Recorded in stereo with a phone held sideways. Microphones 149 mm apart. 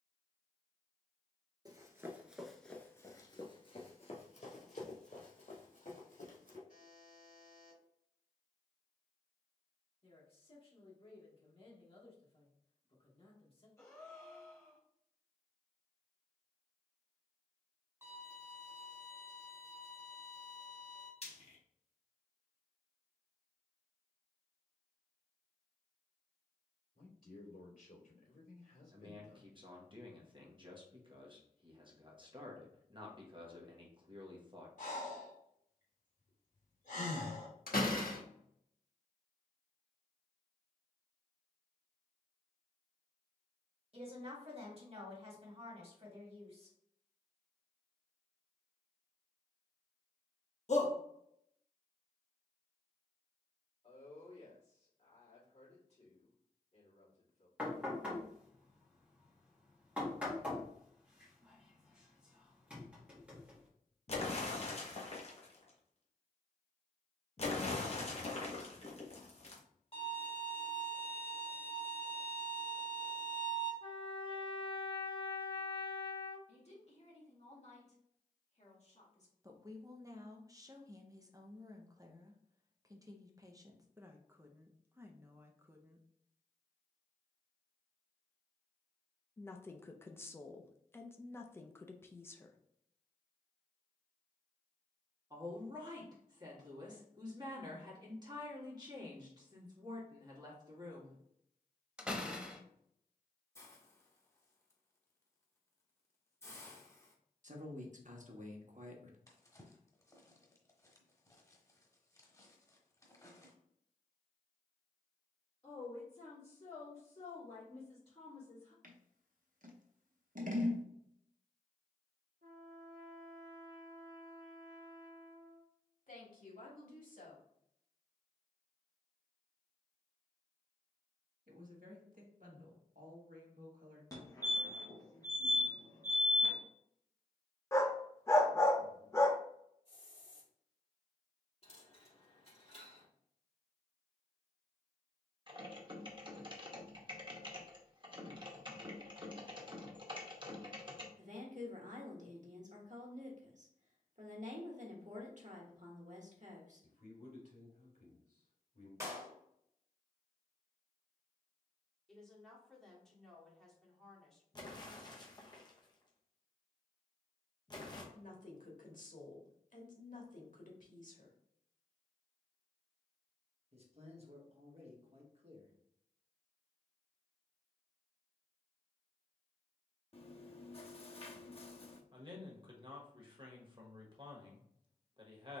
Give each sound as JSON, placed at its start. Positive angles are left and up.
{"t": 1.6, "sound": "running footsteps", "side_deg": -25, "distance_m": 1.0}
{"t": 6.7, "sound": "a buzzer", "side_deg": 65, "distance_m": 2.5}
{"t": 10.0, "sound": "a man speaking", "side_deg": 40, "distance_m": 1.8}
{"t": 13.8, "sound": "a gasp", "side_deg": 20, "distance_m": 1.4}
{"t": 18.0, "sound": "a violin", "side_deg": -15, "distance_m": 1.1}
{"t": 21.2, "sound": "frying", "side_deg": 45, "distance_m": 1.1}
{"t": 26.9, "sound": "a man speaking", "side_deg": 75, "distance_m": 2.0}
{"t": 28.9, "sound": "a man speaking", "side_deg": -35, "distance_m": 1.1}
{"t": 34.8, "sound": "breathing", "side_deg": 65, "distance_m": 2.0}
{"t": 37.7, "sound": "a door slam", "side_deg": 85, "distance_m": 1.1}
{"t": 43.9, "sound": "a woman speaking", "side_deg": -40, "distance_m": 2.0}
{"t": 50.7, "sound": "a shout", "side_deg": 50, "distance_m": 1.2}
{"t": 53.8, "sound": "a woman speaking", "side_deg": 45, "distance_m": 2.5}
{"t": 57.6, "sound": "knocking", "side_deg": -10, "distance_m": 1.5}
{"t": 64.1, "sound": "an explosion", "side_deg": 45, "distance_m": 1.0}
{"t": 69.9, "sound": "a violin", "side_deg": 40, "distance_m": 2.0}
{"t": 73.8, "sound": "a trumpet", "side_deg": 35, "distance_m": 0.6}
{"t": 76.5, "sound": "a woman speaking", "side_deg": 50, "distance_m": 1.7}
{"t": 79.4, "sound": "a woman speaking", "side_deg": -25, "distance_m": 0.7}
{"t": 84.0, "sound": "a woman speaking", "side_deg": -15, "distance_m": 0.6}
{"t": 89.4, "sound": "a woman speaking", "side_deg": 15, "distance_m": 0.5}
{"t": 95.3, "sound": "a woman speaking", "side_deg": -30, "distance_m": 1.9}
{"t": 102.0, "sound": "a door slam", "side_deg": -5, "distance_m": 0.9}
{"t": 103.5, "sound": "a hiss", "side_deg": 20, "distance_m": 0.8}
{"t": 107.4, "sound": "a man speaking", "side_deg": -55, "distance_m": 1.0}
{"t": 109.3, "sound": "a drawer", "side_deg": 25, "distance_m": 1.0}
{"t": 115.6, "sound": "a woman speaking", "side_deg": 35, "distance_m": 2.0}
{"t": 118.8, "sound": "scissors", "side_deg": -65, "distance_m": 0.8}
{"t": 122.4, "sound": "a trumpet", "side_deg": -70, "distance_m": 1.2}
{"t": 126.1, "sound": "a woman speaking", "side_deg": 65, "distance_m": 1.7}
{"t": 131.5, "sound": "a woman speaking", "side_deg": -65, "distance_m": 1.5}
{"t": 134.1, "sound": "a fire alarm", "side_deg": 25, "distance_m": 1.3}
{"t": 137.7, "sound": "a dog barking", "side_deg": 20, "distance_m": 0.6}
{"t": 139.8, "sound": "a hiss", "side_deg": 45, "distance_m": 2.5}
{"t": 141.6, "sound": "a dropped coin", "side_deg": 45, "distance_m": 2.5}
{"t": 145.5, "sound": "typing on a keyboard", "side_deg": -35, "distance_m": 0.8}
{"t": 151.2, "sound": "a woman speaking", "side_deg": -55, "distance_m": 1.3}
{"t": 156.8, "sound": "a man speaking", "side_deg": 70, "distance_m": 2.0}
{"t": 159.0, "sound": "a clap", "side_deg": -20, "distance_m": 2.0}
{"t": 162.1, "sound": "a woman speaking", "side_deg": 5, "distance_m": 1.8}
{"t": 164.5, "sound": "an explosion", "side_deg": 30, "distance_m": 1.1}
{"t": 168.1, "sound": "a woman speaking", "side_deg": 60, "distance_m": 1.3}
{"t": 173.7, "sound": "a man speaking", "side_deg": -45, "distance_m": 1.4}
{"t": 180.1, "sound": "chewing", "side_deg": 40, "distance_m": 0.6}
{"t": 182.1, "sound": "a man speaking", "side_deg": -35, "distance_m": 1.3}